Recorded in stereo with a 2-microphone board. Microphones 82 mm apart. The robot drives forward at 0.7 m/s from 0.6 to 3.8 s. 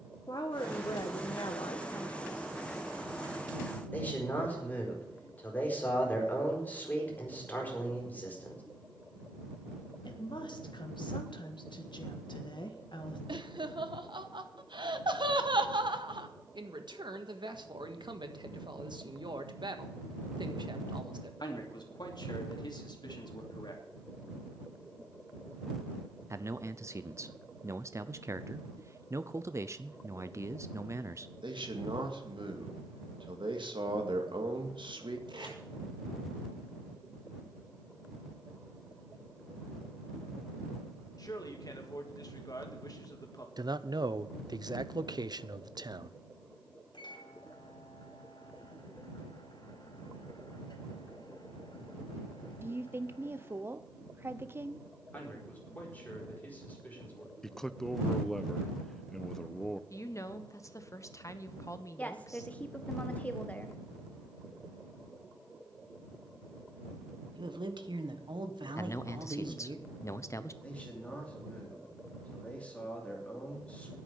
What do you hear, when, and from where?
0.3 s a woman speaking: 55° left (ahead or behind), 1.1 m; by 2.5 s 45° left (ahead or behind), 1.2 m
3.9 s a man speaking: 20° left (ahead or behind), 4.5 m
10.1 s a woman speaking: 70° left (ahead or behind), 1.5 m
13.3 s laughter: 70° right (ahead or behind), 1.5 m
16.6 s a man speaking: 70° right (ahead or behind), 1.5 m
21.4 s a man speaking: 65° left (ahead or behind), 2.5 m
26.3 s a man speaking: 35° right (ahead or behind), 0.6 m
31.4 s a man speaking: 80° right, 2 m
35.3 s tape being pulled: 75° right (ahead or behind), 6 m
41.2 s a man speaking: 50° left (ahead or behind), 2.5 m
43.6 s a man speaking: 55° right (ahead or behind), 0.7 m
46.9 s a microwave: 70° left (ahead or behind), 3.5 m
52.6 s a woman speaking: 30° right (ahead or behind), 0.8 m
55.1 s a man speaking: 20° left (ahead or behind), 4.5 m
57.4 s a man speaking: 5° left (ahead or behind), 0.5 m
59.9 s a woman speaking: 40° left (ahead or behind), 1.1 m
62.0 s a woman speaking: 15° left (ahead or behind), 1.5 m
67.3 s a man speaking: 70° right (ahead or behind), 1.5 m
68.8 s a man speaking: 35° left (ahead or behind), 0.8 m
70.6 s a man speaking: 15° left (ahead or behind), 4 m